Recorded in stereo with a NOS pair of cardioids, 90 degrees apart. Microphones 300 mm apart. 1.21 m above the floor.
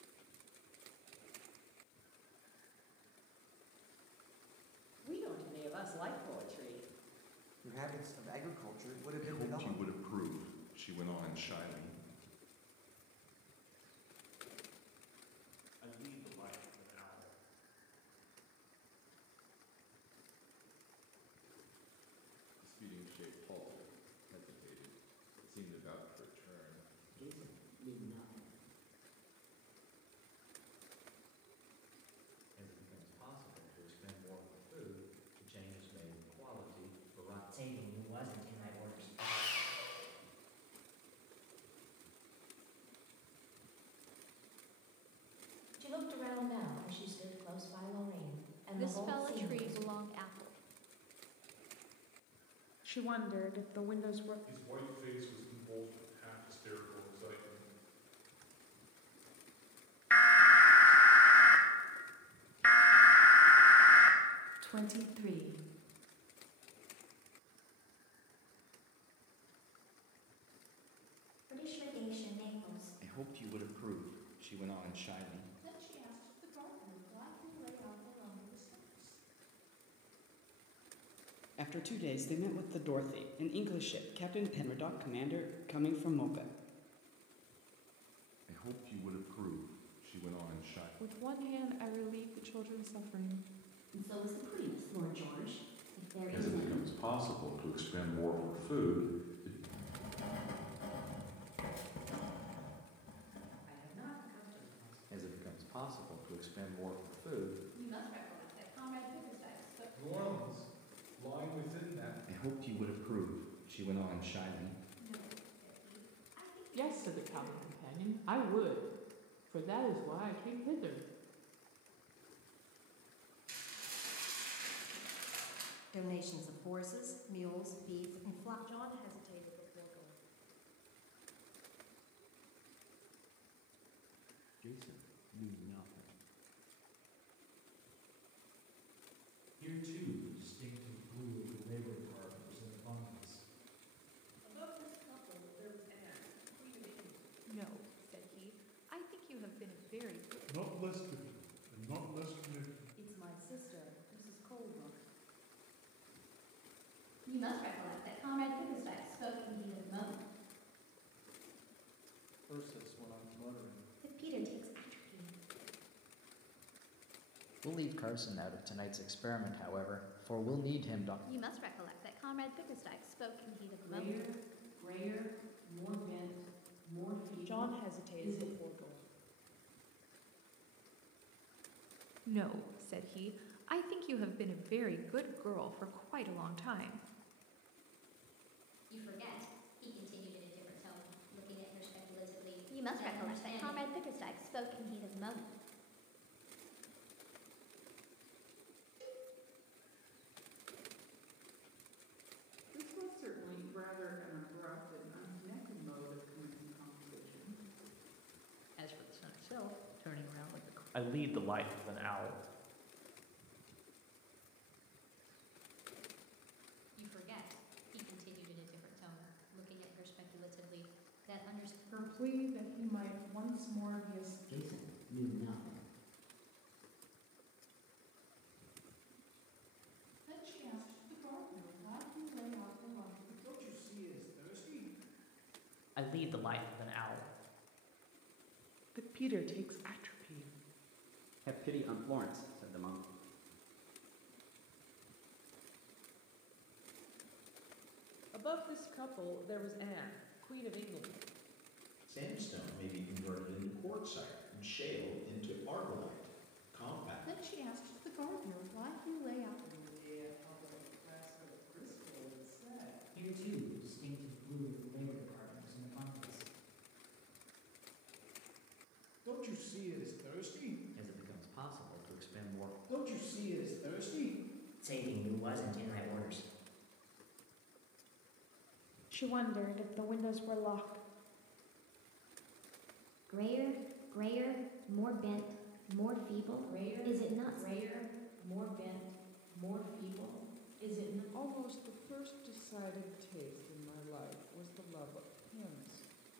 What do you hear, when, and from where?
5.0 s a woman speaking: straight ahead, 1.4 m
7.6 s a man speaking: 10° right, 1.0 m
9.2 s a man speaking: 55° left, 0.8 m
15.8 s a man speaking: 70° left, 1.4 m
22.6 s a man speaking: 45° left, 0.7 m
27.2 s a man speaking: 40° right, 2 m
32.6 s a man speaking: straight ahead, 1.6 m
37.5 s a man speaking: 30° right, 2 m
39.2 s sawing: 70° left, 1.2 m
45.8 s a woman speaking: 15° right, 1.8 m
48.8 s a woman speaking: 65° right, 0.5 m
52.9 s a woman speaking: 40° left, 0.6 m
54.5 s a man speaking: 35° right, 2.5 m
60.1 s an alarm: 5° left, 0.7 m
64.6 s a woman speaking: 70° right, 0.8 m
71.5 s a woman speaking: 70° left, 2.0 m
73.0 s a man speaking: 25° right, 0.8 m
75.6 s a woman speaking: 30° right, 2 m
81.6 s a man speaking: 25° left, 0.6 m
88.5 s a man speaking: 60° right, 0.6 m
91.0 s a woman speaking: 65° right, 0.6 m
93.9 s a woman speaking: 65° right, 1.0 m
96.3 s a man speaking: 15° left, 1.3 m
99.6 s writing: 40° left, 1.1 m
103.7 s a man speaking: 40° right, 2.5 m
105.1 s a man speaking: 10° right, 1.1 m
107.7 s a woman speaking: 30° right, 2.5 m
109.9 s a man speaking: 35° right, 2.5 m
112.3 s a man speaking: 35° right, 0.7 m
115.0 s a woman speaking: 65° left, 2.5 m
116.8 s a woman speaking: 65° right, 0.5 m
123.5 s dishes clattering: 30° right, 1.1 m
125.9 s a woman speaking: 70° left, 1.0 m
128.7 s a woman speaking: 45° left, 0.8 m
134.6 s a man speaking: 60° left, 0.5 m
139.6 s a man speaking: 40° right, 2.5 m
144.4 s a woman speaking: 30° right, 1.9 m
147.5 s a woman speaking: straight ahead, 0.7 m
150.5 s a man speaking: 30° right, 0.8 m
153.0 s a woman speaking: 5° left, 1.4 m
157.3 s a woman speaking: 35° right, 2.5 m
162.5 s a man speaking: 20° left, 1.1 m
164.0 s a woman speaking: 60° right, 1.2 m
167.6 s a man speaking: 15° left, 0.5 m
171.3 s a woman speaking: 50° left, 0.5 m
173.8 s a woman speaking: 40° right, 2.5 m
177.5 s a woman speaking: 25° left, 0.6 m
182.3 s a woman speaking: 55° right, 0.5 m
188.9 s a woman speaking: 65° left, 1.8 m
192.7 s a woman speaking: 5° left, 0.9 m
199.0 s a cowbell: 30° right, 2.5 m
202.7 s a woman speaking: 40° right, 2 m
208.8 s a man speaking: 50° left, 0.7 m
210.9 s a man speaking: 5° right, 0.8 m
217.0 s a woman speaking: 60° right, 1.0 m
221.9 s a woman speaking: 30° right, 1.7 m
224.5 s a man speaking: 45° left, 1.0 m
230.3 s a woman speaking: 35° right, 3 m
233.4 s a man speaking: 25° right, 2.5 m
236.0 s a man speaking: 70° left, 0.7 m
238.9 s a woman speaking: 5° right, 0.6 m
241.5 s a man speaking: 55° right, 0.6 m
248.3 s a woman speaking: 15° left, 0.7 m
252.1 s a man speaking: 25° left, 1.4 m
257.3 s a woman speaking: 30° left, 0.6 m
259.6 s a woman speaking: 40° right, 2.5 m
263.1 s a man speaking: 70° left, 2 m
269.2 s a man speaking: 30° right, 1.2 m
271.0 s a man speaking: 55° right, 1.1 m
272.9 s a man speaking: 30° left, 1.3 m
274.8 s a man speaking: 35° left, 1.5 m
279.1 s a woman speaking: 25° left, 0.5 m
283.3 s a woman speaking: 70° right, 0.6 m
286.6 s a woman speaking: 30° right, 2 m
291.3 s a woman speaking: 15° left, 0.6 m